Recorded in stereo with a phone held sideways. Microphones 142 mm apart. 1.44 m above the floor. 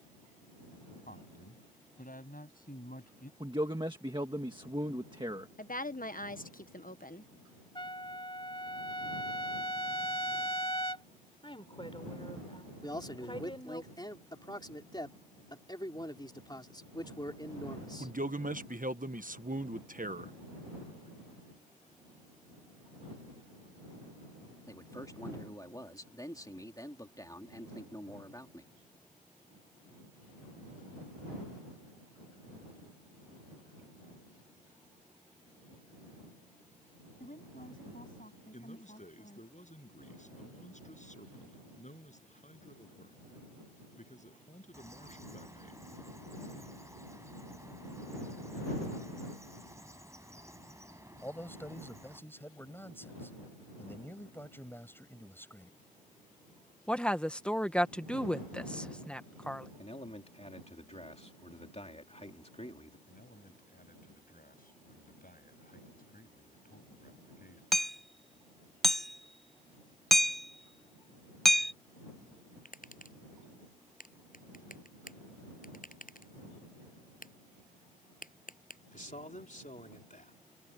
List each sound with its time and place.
1.1 s a man speaking: 80° left
3.4 s a man speaking: 35° right (ahead or behind)
5.6 s a woman speaking: 80° left
7.8 s a trumpet: 35° left (ahead or behind)
11.4 s a woman speaking: 35° left (ahead or behind)
12.8 s a man speaking: 30° left (ahead or behind)
18.0 s a man speaking: 75° right (ahead or behind)
24.7 s a man speaking: 25° left (ahead or behind)
37.2 s a woman speaking: 70° left (ahead or behind)
38.5 s a man speaking: 60° left (ahead or behind)
44.7 s a bird: 20° right (ahead or behind)
51.2 s a man speaking: 15° left (ahead or behind)
56.9 s a woman speaking: 5° left (ahead or behind)
59.8 s a man speaking: 50° left (ahead or behind)
63.1 s a man speaking: 85° left
67.7 s hammering: centre (ahead or behind)
72.7 s tapping: 75° left (ahead or behind)
78.9 s a man speaking: 65° left (ahead or behind)